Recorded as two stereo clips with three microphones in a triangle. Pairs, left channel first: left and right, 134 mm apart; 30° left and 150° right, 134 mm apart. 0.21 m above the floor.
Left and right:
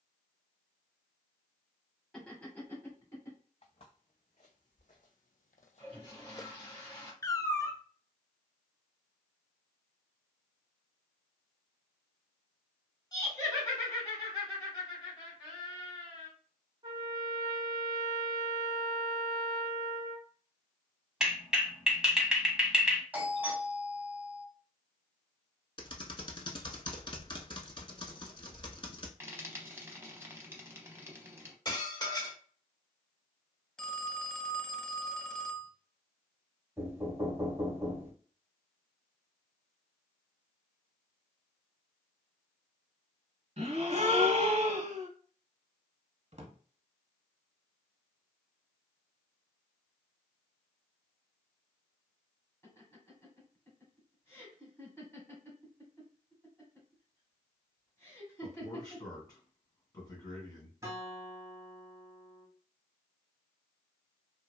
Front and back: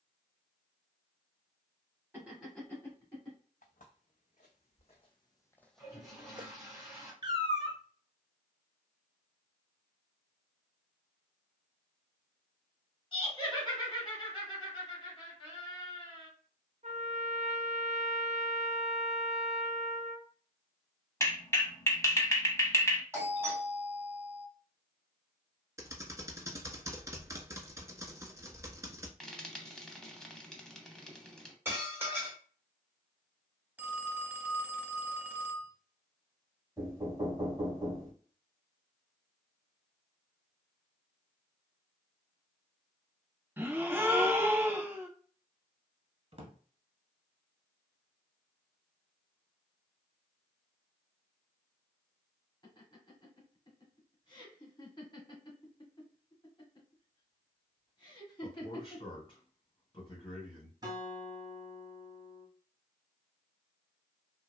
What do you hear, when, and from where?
2.1 s laughter: 170° left, 1.5 m; by 3.4 s 40° left, 1.8 m
3.6 s footsteps: 50° left, 1.3 m; by 6.5 s 165° left, 0.6 m
5.8 s a toilet flushing: 125° left, 1.8 m
7.2 s a cat meowing: 155° left, 0.5 m
13.1 s laughter: 45° left, 1.7 m
16.8 s a trumpet: 135° right, 0.8 m
21.2 s a clap: 15° right, 0.8 m
23.1 s a doorbell: 145° right, 1.8 m
25.8 s typing on a keyboard: 145° left, 0.7 m
29.2 s frying: 50° right, 0.7 m
31.6 s dishes clattering: 145° left, 1.1 m
33.8 s a phone ringing: 165° left, 0.5 m
36.8 s knocking: 135° right, 1.3 m
43.6 s a gasp: 80° right, 0.6 m
46.3 s a drawer: 120° right, 0.8 m
52.6 s laughter: 35° left, 1.7 m
58.4 s a man speaking: 50° left, 1.9 m
60.8 s a guitar: 135° right, 1.4 m